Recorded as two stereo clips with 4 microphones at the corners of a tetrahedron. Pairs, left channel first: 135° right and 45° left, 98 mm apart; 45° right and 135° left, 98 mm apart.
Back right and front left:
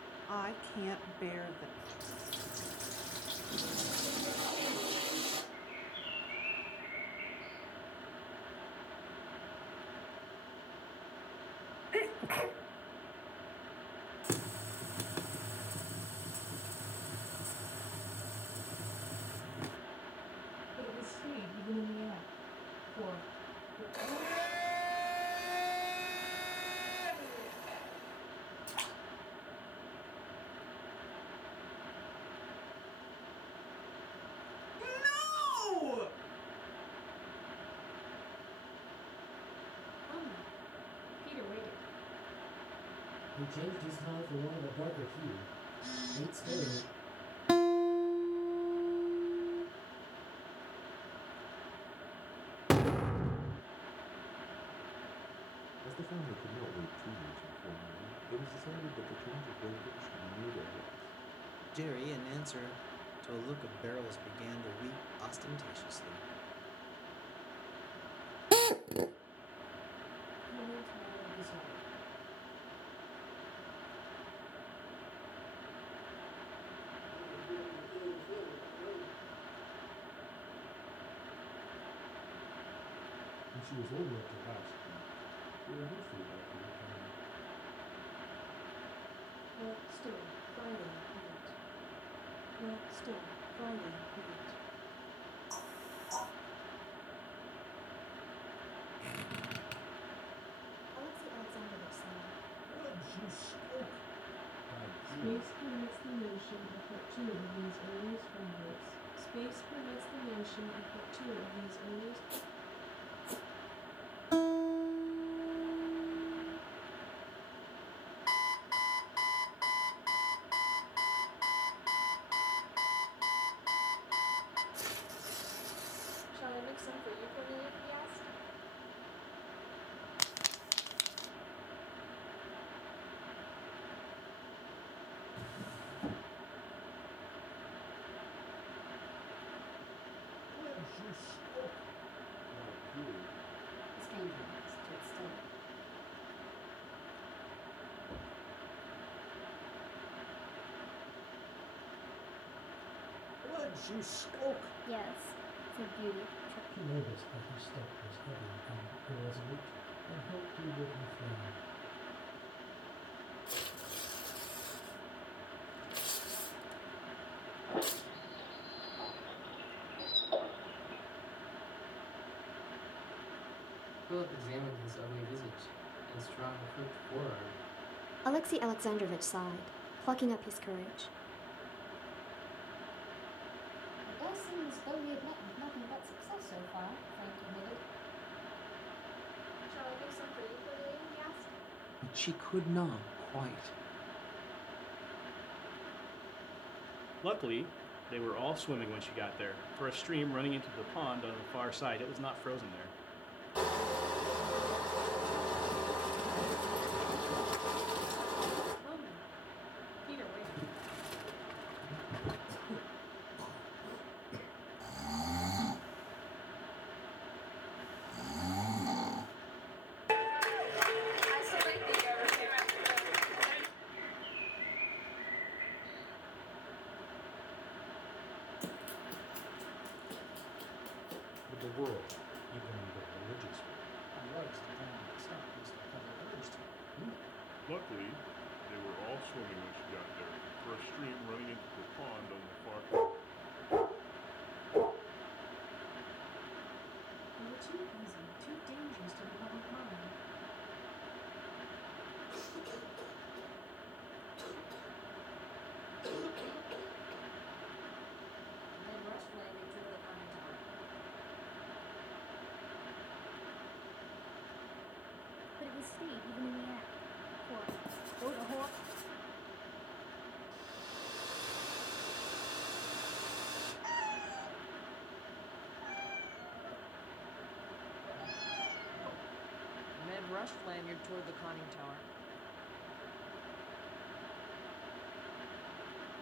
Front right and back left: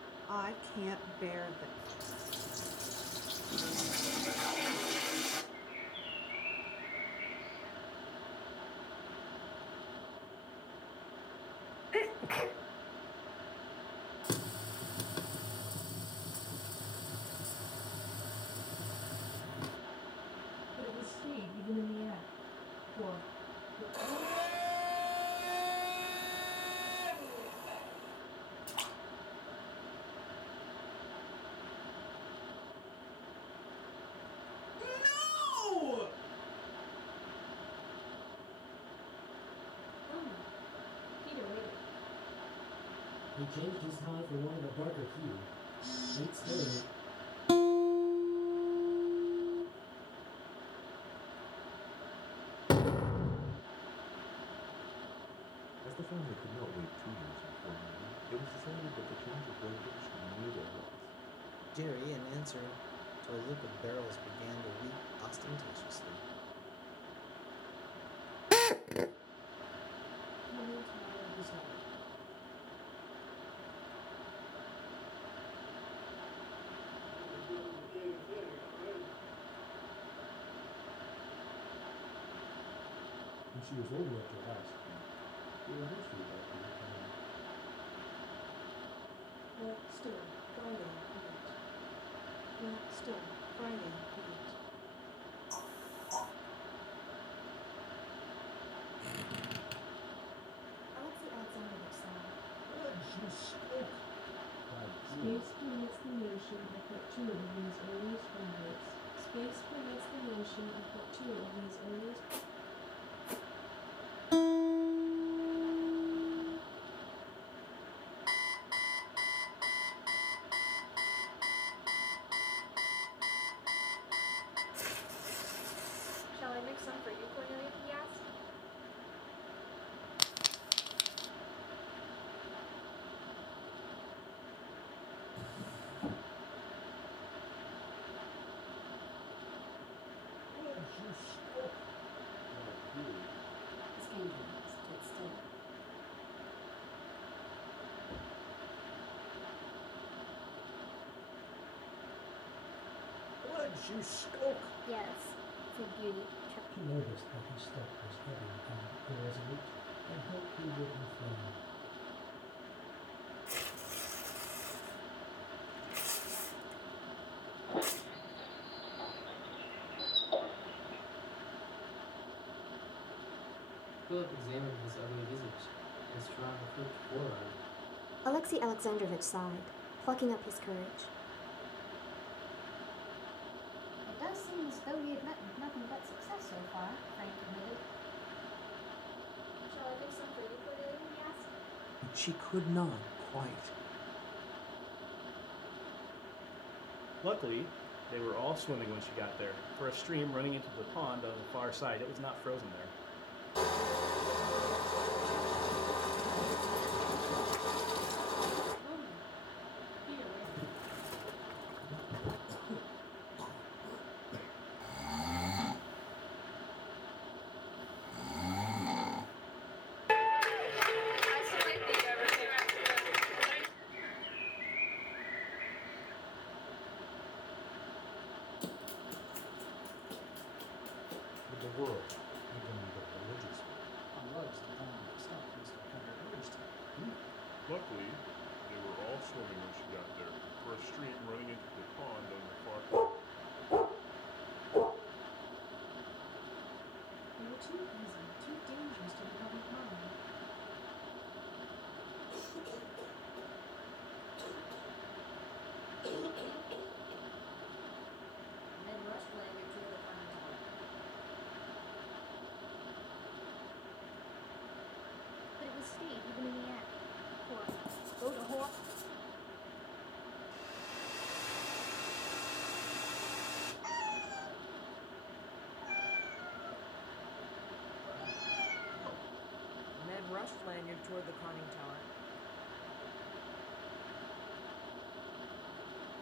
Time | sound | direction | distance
0.3 | a woman speaking | 175° left | 1.0 m
1.8 | a running tap | 35° right | 5 m
3.5 | a toilet flushing | 50° left | 1.9 m
5.5 | a bird | 60° right | 3 m
11.9 | a sneeze | 20° left | 0.8 m
14.2 | a running tap | 15° right | 0.7 m
20.8 | a woman speaking | 20° right | 2.5 m
23.9 | a blender | 145° left | 2.5 m
28.7 | a splash | 65° right | 4 m
34.8 | a shout | 60° right | 6.5 m
40.1 | a woman speaking | 45° right | 4 m
43.4 | a man speaking | 15° right | 3.5 m
45.8 | a phone buzzing | 60° right | 4 m
47.5 | a guitar | 125° left | 0.6 m
52.7 | an explosion | 45° right | 0.6 m
55.8 | a man speaking | 90° right | 0.9 m
61.7 | a man speaking | 45° right | 0.9 m
68.5 | a drill | 60° left | 0.5 m
70.5 | a man speaking | 65° right | 4 m
77.1 | a man speaking | 150° right | 1.3 m
83.5 | a man speaking | 65° right | 5 m
89.6 | a woman speaking | 35° right | 5.5 m
92.6 | a woman speaking | 40° left | 1.3 m
95.5 | knocking | 45° right | 4.5 m
99.0 | a squeak | 150° left | 1.8 m
101.0 | a woman speaking | 100° left | 2.5 m
102.7 | a man speaking | 70° right | 4 m
105.0 | a woman speaking | 65° right | 5 m
109.2 | a woman speaking | 45° right | 4.5 m
112.3 | footsteps | 70° left | 2 m
114.3 | a guitar | 95° left | 3.5 m
118.3 | an alarm clock | 175° left | 0.9 m
124.7 | tearing paper | 85° left | 1.2 m
126.3 | a woman speaking | 60° left | 1.6 m
130.2 | a pop | 80° right | 0.5 m
135.4 | a drawer | 60° right | 5 m
140.5 | a man speaking | 60° right | 5.5 m
144.0 | a woman speaking | 125° left | 3 m
148.1 | a thud | 40° right | 4.5 m
153.4 | a man speaking | 5° left | 1.1 m
154.9 | a woman speaking | 90° right | 0.8 m
156.7 | a man speaking | 60° right | 5.5 m
163.5 | tearing paper | 165° right | 1.2 m
167.7 | a squeak | 60° right | 6 m
174.1 | a man speaking | 50° right | 4 m
178.2 | a woman speaking | 55° right | 0.7 m
184.1 | a woman speaking | 80° left | 3.5 m
189.7 | a woman speaking | 55° right | 5 m
192.0 | a woman speaking | 70° right | 0.9 m
197.2 | a man speaking | 125° left | 0.9 m
203.6 | crushing | 35° right | 6.5 m
208.8 | a woman speaking | 135° left | 3 m
210.4 | boiling | 125° left | 1.0 m
212.5 | throat clearing | 65° right | 5.5 m
214.8 | snoring | 70° left | 0.7 m
220.1 | a clap | 20° left | 1.2 m
223.8 | a bird | 10° left | 1.4 m
228.6 | running footsteps | 15° right | 0.8 m
231.5 | a man speaking | 30° right | 1.4 m
234.2 | a man speaking | 5° right | 2 m
237.7 | a man speaking | 75° right | 0.9 m
242.9 | a dog barking | 30° right | 4 m
247.4 | a woman speaking | 70° right | 4 m
252.3 | a cough | 45° right | 5 m
258.7 | a woman speaking | 25° right | 4 m
265.6 | a woman speaking | 25° left | 0.7 m
267.7 | writing | 120° left | 2.5 m
270.5 | a hair dryer | 5° left | 2.5 m
273.8 | a cat meowing | 85° left | 1.1 m
280.0 | a woman speaking | 25° right | 0.7 m